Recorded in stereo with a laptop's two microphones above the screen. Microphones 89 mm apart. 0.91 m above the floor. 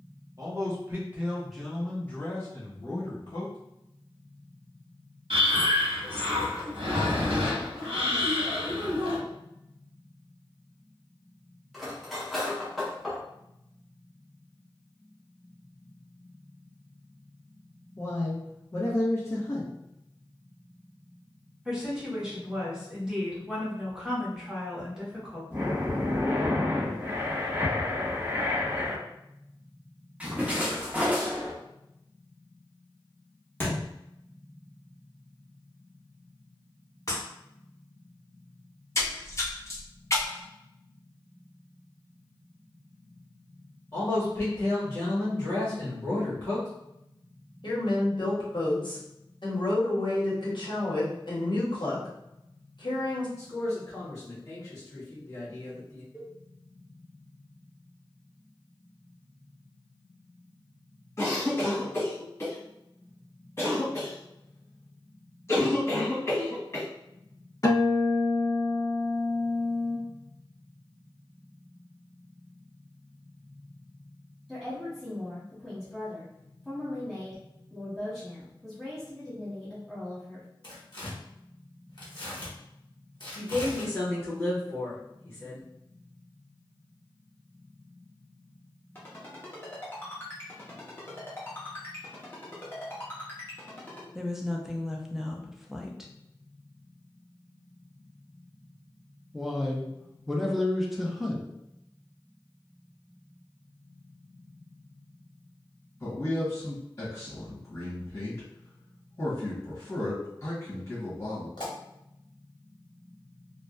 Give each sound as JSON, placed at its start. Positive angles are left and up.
{"t": 0.4, "sound": "a man speaking", "side_deg": -40, "distance_m": 0.9}
{"t": 5.3, "sound": "breathing", "side_deg": -80, "distance_m": 0.8}
{"t": 11.7, "sound": "cutlery clinking", "side_deg": 0, "distance_m": 0.6}
{"t": 18.0, "sound": "a man speaking", "side_deg": 30, "distance_m": 0.6}
{"t": 21.6, "sound": "a woman speaking", "side_deg": -10, "distance_m": 0.7}
{"t": 25.5, "sound": "breathing", "side_deg": -25, "distance_m": 1.4}
{"t": 30.2, "sound": "a splash", "side_deg": -15, "distance_m": 0.5}
{"t": 33.6, "sound": "a thud", "side_deg": 25, "distance_m": 0.7}
{"t": 37.1, "sound": "breaking glass", "side_deg": 40, "distance_m": 0.9}
{"t": 39.0, "sound": "a splash", "side_deg": 30, "distance_m": 0.5}
{"t": 43.9, "sound": "a man speaking", "side_deg": 25, "distance_m": 1.2}
{"t": 47.6, "sound": "a woman speaking", "side_deg": 60, "distance_m": 1.0}
{"t": 53.4, "sound": "a man speaking", "side_deg": 40, "distance_m": 1.1}
{"t": 56.1, "sound": "a cowbell", "side_deg": -35, "distance_m": 1.3}
{"t": 61.2, "sound": "a cough", "side_deg": 30, "distance_m": 1.4}
{"t": 67.6, "sound": "a guitar", "side_deg": 35, "distance_m": 1.4}
{"t": 74.5, "sound": "a woman speaking", "side_deg": 0, "distance_m": 1.0}
{"t": 80.6, "sound": "tearing paper", "side_deg": 60, "distance_m": 0.9}
{"t": 83.3, "sound": "a woman speaking", "side_deg": 25, "distance_m": 1.1}
{"t": 89.0, "sound": "a ringtone", "side_deg": 25, "distance_m": 0.6}
{"t": 94.2, "sound": "a woman speaking", "side_deg": -5, "distance_m": 0.5}
{"t": 99.3, "sound": "a man speaking", "side_deg": 0, "distance_m": 0.5}
{"t": 106.0, "sound": "a man speaking", "side_deg": 35, "distance_m": 1.3}
{"t": 111.6, "sound": "a pop", "side_deg": 55, "distance_m": 1.0}